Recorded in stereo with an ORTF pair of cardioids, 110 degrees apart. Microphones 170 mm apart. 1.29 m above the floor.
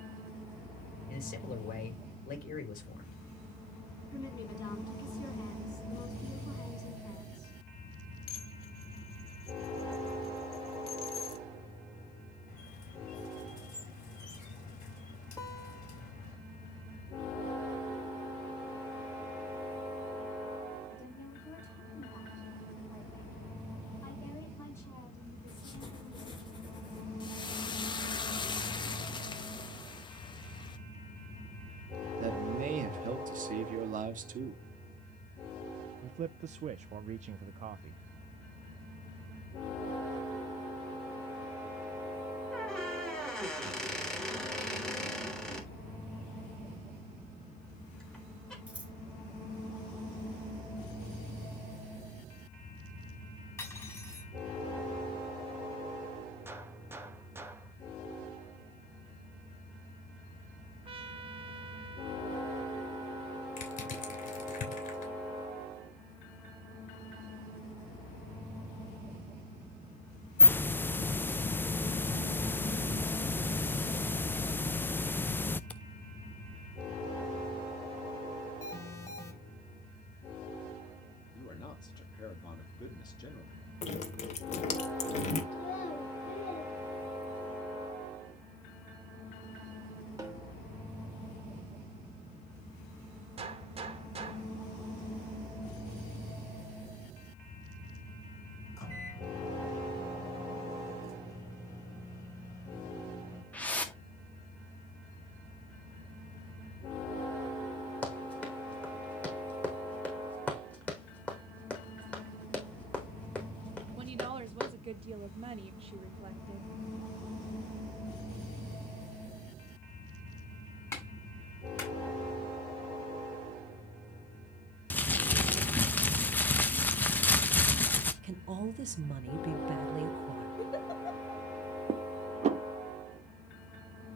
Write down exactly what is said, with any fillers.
In a similar way, Lake Erie was formed. Permit me, madame, to kiss your hands, the most beautiful hands in France. To save your lives too. He flipped the switch while reaching for the coffee. Such a paragon of goodness generally. Good deal of money, she reflected. Can all this money be badly acquired?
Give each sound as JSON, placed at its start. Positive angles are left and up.
{"t": 1.1, "sound": "a man speaking", "azimuth_deg": 55, "distance_m": 4.0}
{"t": 4.1, "sound": "a woman speaking", "azimuth_deg": 25, "distance_m": 9.5}
{"t": 8.3, "sound": "dishes clattering", "azimuth_deg": 65, "distance_m": 1.8}
{"t": 12.5, "sound": "a squeak", "azimuth_deg": 50, "distance_m": 5.5}
{"t": 15.4, "sound": "a guitar", "azimuth_deg": 20, "distance_m": 3.0}
{"t": 20.9, "sound": "a woman speaking", "azimuth_deg": 15, "distance_m": 6.0}
{"t": 25.5, "sound": "writing", "azimuth_deg": 30, "distance_m": 5.5}
{"t": 27.2, "sound": "frying", "azimuth_deg": 25, "distance_m": 1.1}
{"t": 32.2, "sound": "a man speaking", "azimuth_deg": -50, "distance_m": 2.0}
{"t": 36.0, "sound": "a man speaking", "azimuth_deg": -45, "distance_m": 0.5}
{"t": 42.5, "sound": "a squeak", "azimuth_deg": 5, "distance_m": 3.0}
{"t": 48.7, "sound": "scissors", "azimuth_deg": -10, "distance_m": 3.0}
{"t": 53.6, "sound": "cutlery clinking", "azimuth_deg": 15, "distance_m": 6.0}
{"t": 56.5, "sound": "a gunshot", "azimuth_deg": -15, "distance_m": 1.5}
{"t": 60.9, "sound": "a trumpet", "azimuth_deg": -35, "distance_m": 1.4}
{"t": 63.6, "sound": "crushing", "azimuth_deg": 50, "distance_m": 5.0}
{"t": 70.4, "sound": "a hiss", "azimuth_deg": 10, "distance_m": 0.7}
{"t": 75.7, "sound": "a camera shutter", "azimuth_deg": 10, "distance_m": 1.1}
{"t": 78.6, "sound": "an alarm", "azimuth_deg": 20, "distance_m": 3.0}
{"t": 81.3, "sound": "a man speaking", "azimuth_deg": 25, "distance_m": 2.5}
{"t": 83.8, "sound": "dripping", "azimuth_deg": 45, "distance_m": 2.5}
{"t": 85.5, "sound": "a child speaking", "azimuth_deg": 35, "distance_m": 8.5}
{"t": 90.2, "sound": "a snare drum", "azimuth_deg": -20, "distance_m": 3.0}
{"t": 93.4, "sound": "a gunshot", "azimuth_deg": -35, "distance_m": 2.5}
{"t": 98.8, "sound": "a microwave", "azimuth_deg": 20, "distance_m": 7.5}
{"t": 103.5, "sound": "a whoosh", "azimuth_deg": 10, "distance_m": 2.0}
{"t": 108.0, "sound": "running footsteps", "azimuth_deg": 10, "distance_m": 4.5}
{"t": 114.0, "sound": "a woman speaking", "azimuth_deg": -35, "distance_m": 1.4}
{"t": 120.9, "sound": "a clap", "azimuth_deg": 15, "distance_m": 6.0}
{"t": 124.9, "sound": "crumpling", "azimuth_deg": 10, "distance_m": 0.9}
{"t": 128.2, "sound": "a woman speaking", "azimuth_deg": -50, "distance_m": 1.2}
{"t": 130.6, "sound": "a giggle", "azimuth_deg": 25, "distance_m": 1.4}
{"t": 131.9, "sound": "dishes clattering", "azimuth_deg": -40, "distance_m": 1.1}